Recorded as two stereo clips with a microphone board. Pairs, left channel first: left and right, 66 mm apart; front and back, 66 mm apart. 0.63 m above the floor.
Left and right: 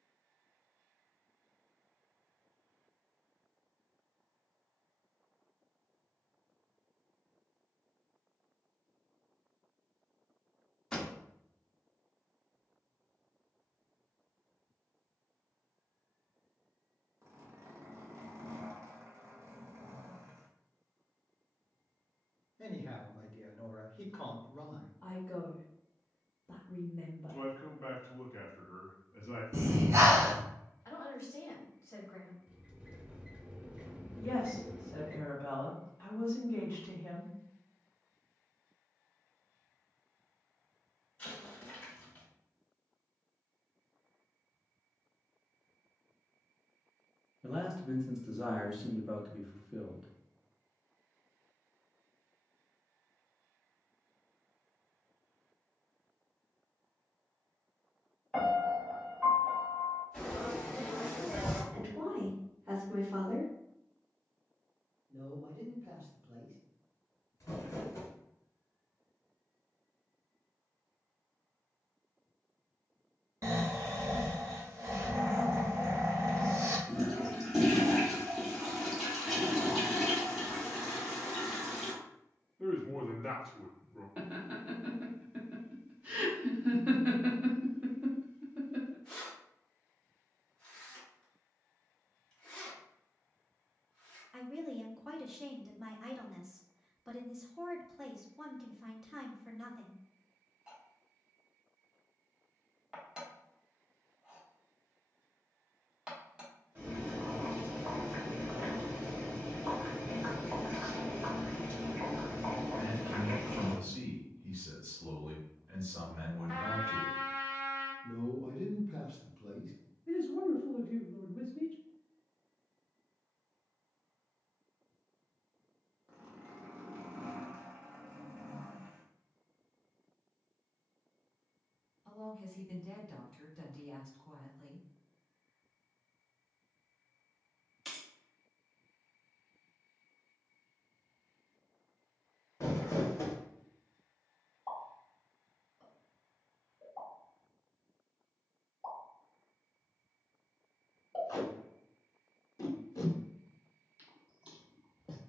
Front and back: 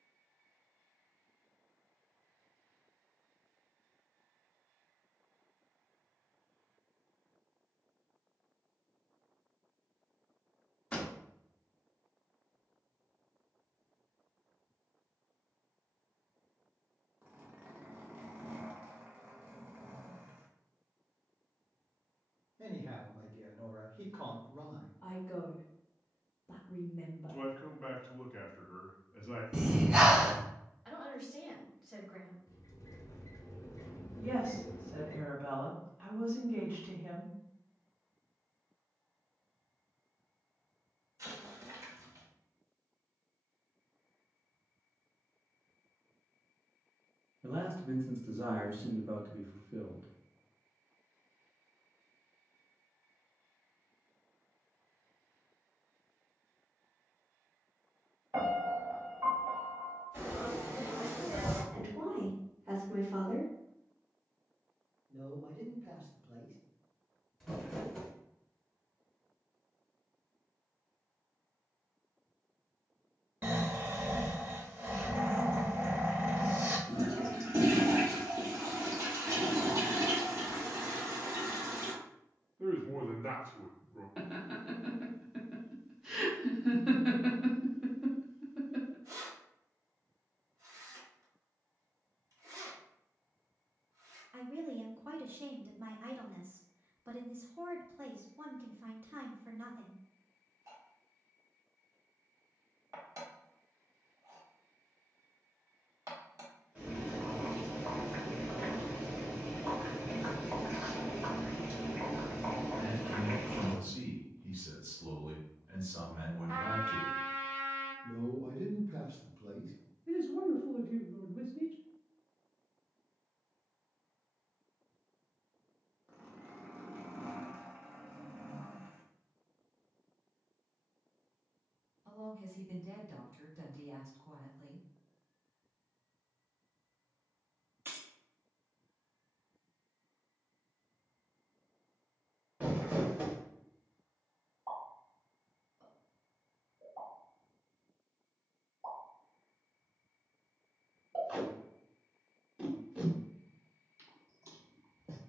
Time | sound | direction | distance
10.9 | a pop | 30° left | 0.5 m
17.2 | a zipper | 115° right | 0.8 m
22.6 | a man speaking | 150° left | 1.7 m
25.0 | a woman speaking | 35° left | 0.6 m
27.3 | a man speaking | 70° left | 1.0 m
29.5 | breathing | 105° right | 0.6 m
30.9 | a woman speaking | 100° left | 1.4 m
32.5 | a sliding door | 20° right | 0.5 m
34.2 | a woman speaking | 125° left | 1.4 m
41.2 | an explosion | 155° left | 1.3 m
47.4 | a man speaking | 170° right | 0.6 m
58.3 | a piano | 170° left | 1.5 m
60.1 | frying | 160° left | 1.6 m
61.7 | a woman speaking | 145° right | 1.4 m
65.1 | a man speaking | 130° right | 1.2 m
67.4 | crumpling | 90° left | 1.4 m
73.4 | snoring | 120° right | 0.8 m
76.9 | a toilet flushing | straight behind | 1.3 m
82.6 | a man speaking | 175° left | 1.2 m
84.2 | laughter | 105° right | 0.9 m
89.0 | keys jangling | 165° left | 1.2 m
94.3 | a woman speaking | 170° right | 0.6 m
100.7 | cutlery clinking | 165° right | 1.0 m
106.8 | boiling | 130° right | 1.5 m
112.8 | a man speaking | 125° right | 1.3 m
116.5 | a trumpet | straight behind | 1.2 m
118.0 | a man speaking | 170° right | 1.2 m
120.1 | a man speaking | 135° left | 0.6 m
126.1 | a zipper | 140° right | 1.0 m
132.1 | a woman speaking | 165° left | 1.8 m
137.8 | keys jangling | straight behind | 0.6 m
142.6 | crumpling | 120° left | 0.7 m
144.7 | a pop | 170° left | 1.6 m
151.3 | tape being pulled | 110° left | 0.9 m
154.0 | footsteps | 140° right | 1.1 m